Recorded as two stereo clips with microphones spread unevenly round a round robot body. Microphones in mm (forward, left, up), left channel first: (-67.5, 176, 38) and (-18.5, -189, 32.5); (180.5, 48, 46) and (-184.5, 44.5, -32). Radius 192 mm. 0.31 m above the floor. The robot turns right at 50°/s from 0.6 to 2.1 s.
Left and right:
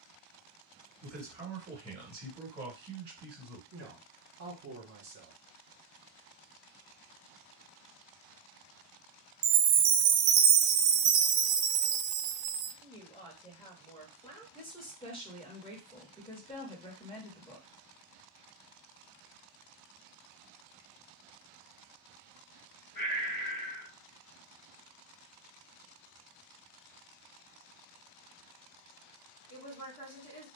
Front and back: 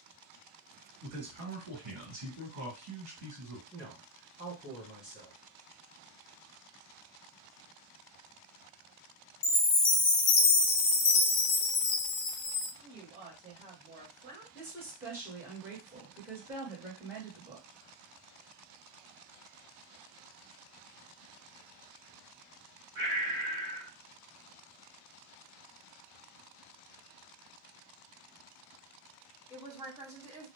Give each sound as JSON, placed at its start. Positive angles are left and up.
{"t": 1.0, "sound": "a man speaking", "azimuth_deg": 175, "distance_m": 1.9}
{"t": 3.7, "sound": "a man speaking", "azimuth_deg": -65, "distance_m": 1.5}
{"t": 9.4, "sound": "a chime", "azimuth_deg": -55, "distance_m": 0.5}
{"t": 12.8, "sound": "a woman speaking", "azimuth_deg": 165, "distance_m": 0.9}
{"t": 14.6, "sound": "a woman speaking", "azimuth_deg": 150, "distance_m": 1.1}
{"t": 22.9, "sound": "breathing", "azimuth_deg": 125, "distance_m": 1.8}
{"t": 29.5, "sound": "a woman speaking", "azimuth_deg": 110, "distance_m": 1.7}